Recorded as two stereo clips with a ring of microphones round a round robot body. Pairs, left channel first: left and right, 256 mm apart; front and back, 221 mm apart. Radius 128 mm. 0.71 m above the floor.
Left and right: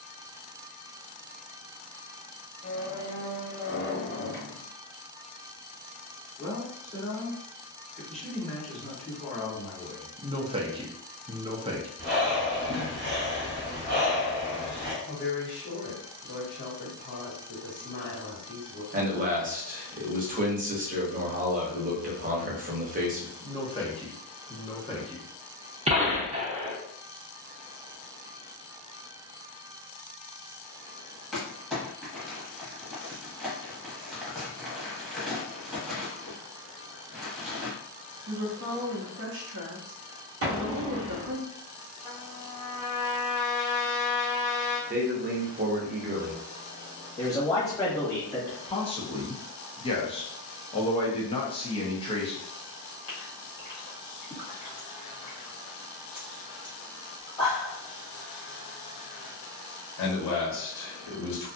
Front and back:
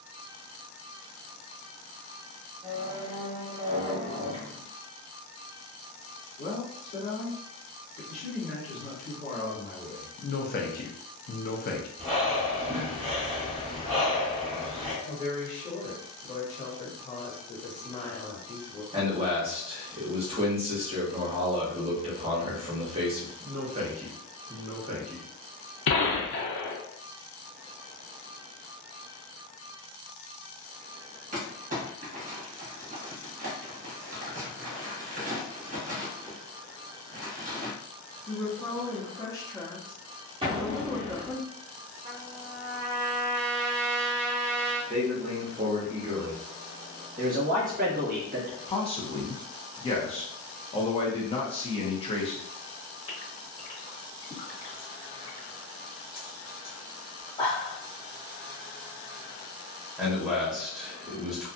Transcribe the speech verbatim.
Well, said I, if the shooting match is not too far out of my way. No thank you. No thank you. Very short. Lord Chelford paused with a smile at these words. And at last, it was twin sister of Norhala who looked upon her from the face of... No thank you. No thank you. You were following fresh tracks. Don't look at them. David leaned forward eagerly. There is a widespread belief that... Possibly, yes. Although I did not see any traces. And at last, it was...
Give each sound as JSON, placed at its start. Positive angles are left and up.
{"t": 2.6, "sound": "a squeak", "azimuth_deg": 125, "distance_m": 0.7}
{"t": 6.4, "sound": "a man speaking", "azimuth_deg": 5, "distance_m": 1.9}
{"t": 10.2, "sound": "a man speaking", "azimuth_deg": -30, "distance_m": 0.5}
{"t": 12.0, "sound": "breathing", "azimuth_deg": -95, "distance_m": 1.4}
{"t": 15.0, "sound": "a woman speaking", "azimuth_deg": 55, "distance_m": 1.8}
{"t": 18.9, "sound": "a man speaking", "azimuth_deg": -130, "distance_m": 0.8}
{"t": 23.4, "sound": "a man speaking", "azimuth_deg": 150, "distance_m": 1.0}
{"t": 25.9, "sound": "a gunshot", "azimuth_deg": -25, "distance_m": 0.8}
{"t": 31.3, "sound": "crumpling", "azimuth_deg": 180, "distance_m": 1.1}
{"t": 38.3, "sound": "a woman speaking", "azimuth_deg": -75, "distance_m": 0.6}
{"t": 40.4, "sound": "an explosion", "azimuth_deg": -115, "distance_m": 0.8}
{"t": 42.0, "sound": "a trumpet", "azimuth_deg": 155, "distance_m": 0.8}
{"t": 44.9, "sound": "a man speaking", "azimuth_deg": -125, "distance_m": 0.7}
{"t": 47.2, "sound": "a man speaking", "azimuth_deg": 160, "distance_m": 1.1}
{"t": 48.7, "sound": "a man speaking", "azimuth_deg": 40, "distance_m": 0.8}
{"t": 53.1, "sound": "a gasp", "azimuth_deg": 40, "distance_m": 1.2}
{"t": 60.0, "sound": "a man speaking", "azimuth_deg": 90, "distance_m": 1.3}